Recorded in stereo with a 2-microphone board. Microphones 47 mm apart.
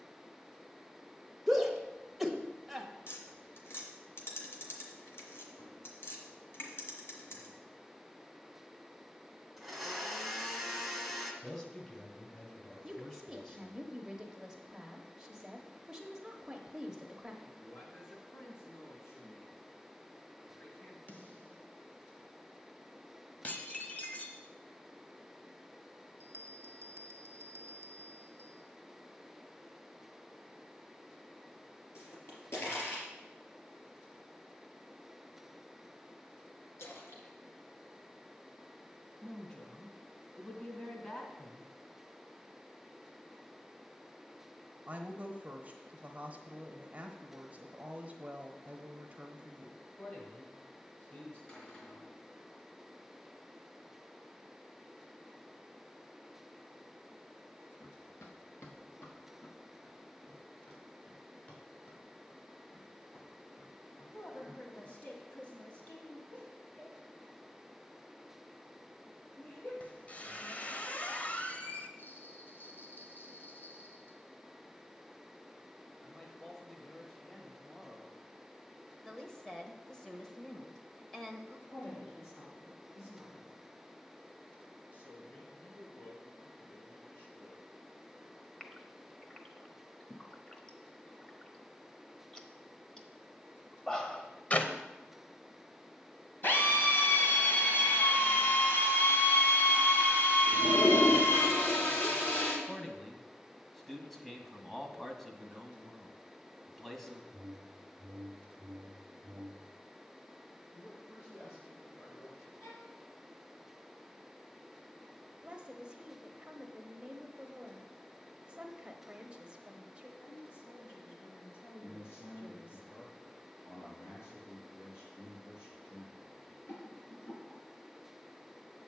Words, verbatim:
Just beginning, and our You can first see it, can't you, lesson. you ridiculous crab? She said, for she was not quite pleased at the crab. What does a prince know, shoemaker? I can't. No, John. It would be a very bad thing. I will go first to the hospital, and afterwards, if all is well, I will return for you. Accordingly, please. Whoever heard of a state prisoner escaping? I might fall from the garret again tomorrow. The least said, the soonest mended. And come in, Miss Harper. This is my room. So make me a welcome the English way. Accordingly, students came from all parts of the known world. The place of Your ecclesiastic prayer, Lord. Blessed is he that cometh in the name of the Lord. Some cut branches from the tree. Tell me, soldiers, when I tell you. In the center of the park, on a massively dressed Universal General Hospital.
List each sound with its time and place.
1.5 s a shout: centre (ahead or behind), 1.2 m
3.1 s tapping: 65° left (ahead or behind), 1.7 m
9.6 s a blender: 5° left (ahead or behind), 1.7 m
11.4 s a man speaking: 15° left (ahead or behind), 1.9 m
12.8 s a woman speaking: 10° right (ahead or behind), 0.9 m
17.4 s a man speaking: 65° left (ahead or behind), 4 m
21.1 s a snare drum: 40° left (ahead or behind), 1.4 m
23.4 s dishes clattering: 35° left (ahead or behind), 1.3 m
26.2 s a bell: 85° right, 0.9 m
31.9 s a pop: 65° left (ahead or behind), 3.5 m
36.8 s a splash: 75° left (ahead or behind), 2 m
39.2 s a woman speaking: 25° left (ahead or behind), 2.5 m
44.9 s a woman speaking: 35° right (ahead or behind), 1.1 m
50.0 s a man speaking: 35° left (ahead or behind), 4 m
51.5 s a cupboard door: 25° left (ahead or behind), 4 m
57.8 s running footsteps: 60° left (ahead or behind), 1.4 m; by 65.0 s 35° left (ahead or behind), 6.5 m
64.1 s a woman speaking: 35° left (ahead or behind), 2.5 m
66.3 s laughter: 20° left (ahead or behind), 4 m
69.8 s a squeak: 35° left (ahead or behind), 0.8 m
72.0 s a bell: 50° left (ahead or behind), 1.4 m
76.0 s a man speaking: 15° left (ahead or behind), 1.5 m
79.0 s a woman speaking: 15° left (ahead or behind), 1.1 m
81.7 s a woman speaking: 65° left (ahead or behind), 5.5 m
84.9 s a man speaking: 45° left (ahead or behind), 2.5 m
88.6 s a gasp: 15° left (ahead or behind), 1.0 m
94.5 s a clap: 35° left (ahead or behind), 0.7 m
96.4 s a drill: 55° left (ahead or behind), 1.6 m
100.5 s a toilet flushing: 55° left (ahead or behind), 3 m
102.7 s a man speaking: 5° left (ahead or behind), 1.8 m
107.3 s a whoosh: 65° right (ahead or behind), 0.5 m
110.7 s a man speaking: 55° left (ahead or behind), 5 m
112.6 s a violin: 80° left, 2 m
115.4 s a woman speaking: 25° right (ahead or behind), 1.0 m
120.2 s a woman speaking: 60° left (ahead or behind), 2 m
121.8 s a man speaking: 60° left (ahead or behind), 5 m
126.7 s a rattle: 75° left (ahead or behind), 3.5 m